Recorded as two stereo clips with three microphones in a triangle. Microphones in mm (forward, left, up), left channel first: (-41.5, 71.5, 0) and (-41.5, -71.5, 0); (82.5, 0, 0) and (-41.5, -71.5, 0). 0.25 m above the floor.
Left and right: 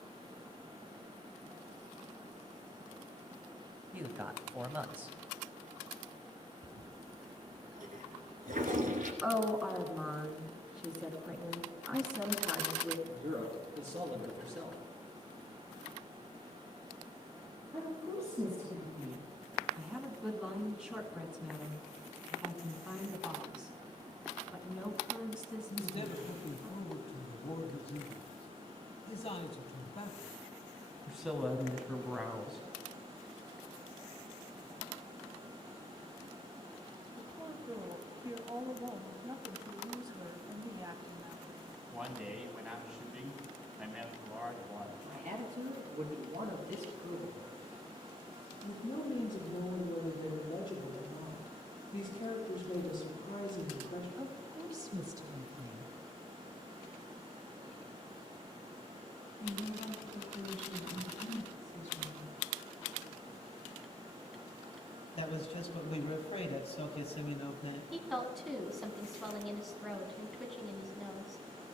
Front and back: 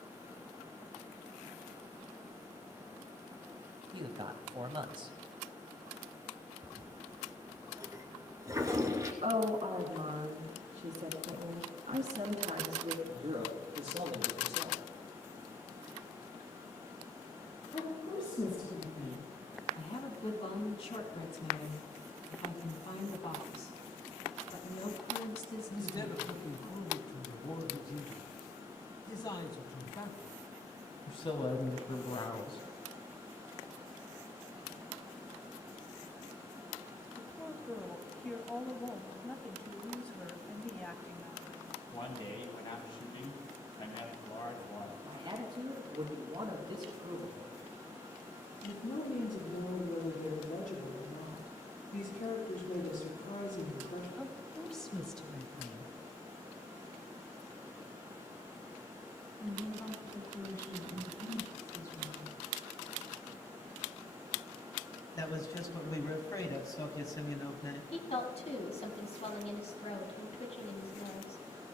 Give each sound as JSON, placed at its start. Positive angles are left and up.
{"t": 3.9, "sound": "a man speaking", "azimuth_deg": -160, "distance_m": 1.2}
{"t": 6.6, "sound": "a toilet flushing", "azimuth_deg": -85, "distance_m": 1.3}
{"t": 9.2, "sound": "a woman speaking", "azimuth_deg": -175, "distance_m": 2.5}
{"t": 13.1, "sound": "a man speaking", "azimuth_deg": -105, "distance_m": 4.0}
{"t": 17.7, "sound": "a woman speaking", "azimuth_deg": -20, "distance_m": 5.5}
{"t": 19.8, "sound": "a woman speaking", "azimuth_deg": -5, "distance_m": 3.0}
{"t": 25.7, "sound": "a man speaking", "azimuth_deg": 80, "distance_m": 1.8}
{"t": 31.1, "sound": "a woman speaking", "azimuth_deg": -5, "distance_m": 1.3}
{"t": 37.2, "sound": "a woman speaking", "azimuth_deg": -45, "distance_m": 1.2}
{"t": 41.9, "sound": "a man speaking", "azimuth_deg": -10, "distance_m": 1.8}
{"t": 45.0, "sound": "a man speaking", "azimuth_deg": -95, "distance_m": 5.0}
{"t": 48.6, "sound": "a woman speaking", "azimuth_deg": 40, "distance_m": 6.0}
{"t": 54.2, "sound": "a woman speaking", "azimuth_deg": -55, "distance_m": 1.1}
{"t": 59.4, "sound": "a woman speaking", "azimuth_deg": 95, "distance_m": 3.0}
{"t": 65.2, "sound": "a man speaking", "azimuth_deg": 85, "distance_m": 1.5}
{"t": 67.9, "sound": "a woman speaking", "azimuth_deg": 0, "distance_m": 1.9}